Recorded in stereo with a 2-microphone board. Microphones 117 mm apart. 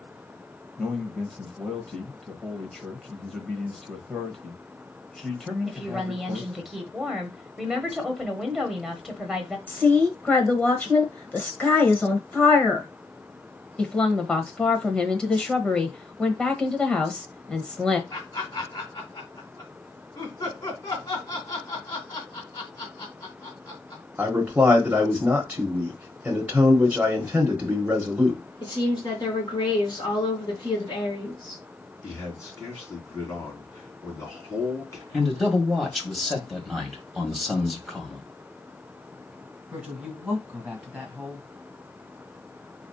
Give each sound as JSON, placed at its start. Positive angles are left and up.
{"t": 0.8, "sound": "a man speaking", "side_deg": 5, "distance_m": 1.1}
{"t": 5.7, "sound": "a woman speaking", "side_deg": 0, "distance_m": 1.3}
{"t": 9.7, "sound": "a woman speaking", "side_deg": 15, "distance_m": 1.1}
{"t": 13.8, "sound": "a woman speaking", "side_deg": 5, "distance_m": 1.1}
{"t": 18.1, "sound": "laughter", "side_deg": 30, "distance_m": 3.0}
{"t": 24.2, "sound": "a man speaking", "side_deg": -15, "distance_m": 1.1}
{"t": 28.6, "sound": "a woman speaking", "side_deg": 40, "distance_m": 2.5}
{"t": 32.0, "sound": "a man speaking", "side_deg": 25, "distance_m": 2.5}
{"t": 35.1, "sound": "a man speaking", "side_deg": 0, "distance_m": 1.6}
{"t": 39.7, "sound": "a woman speaking", "side_deg": -5, "distance_m": 2.0}